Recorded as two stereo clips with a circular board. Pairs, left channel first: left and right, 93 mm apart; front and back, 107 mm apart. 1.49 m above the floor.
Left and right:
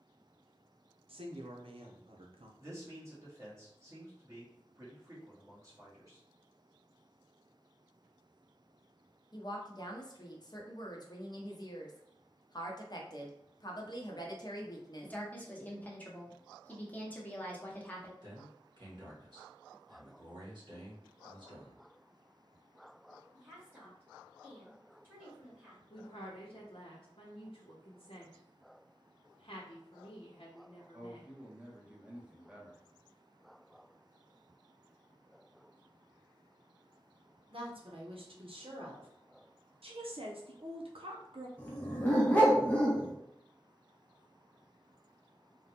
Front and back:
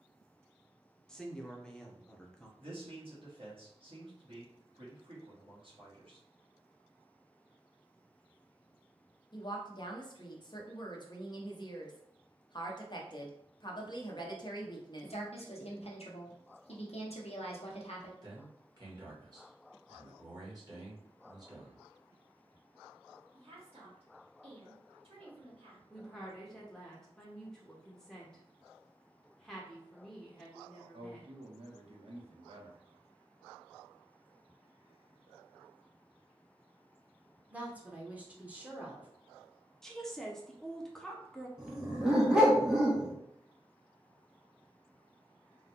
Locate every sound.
1.1 s a woman speaking: 85° right, 0.7 m
2.6 s a man speaking: 145° right, 1.4 m
9.3 s a woman speaking: 45° left, 0.8 m
15.0 s a woman speaking: 15° left, 0.9 m
18.2 s a man speaking: 125° right, 1.6 m
23.3 s a woman speaking: 160° right, 1.8 m
25.9 s a woman speaking: 85° left, 0.8 m
30.9 s a man speaking: 165° right, 0.9 m
37.5 s a woman speaking: 105° right, 0.9 m
39.8 s a woman speaking: 85° right, 0.6 m
41.6 s a dog barking: 110° left, 0.9 m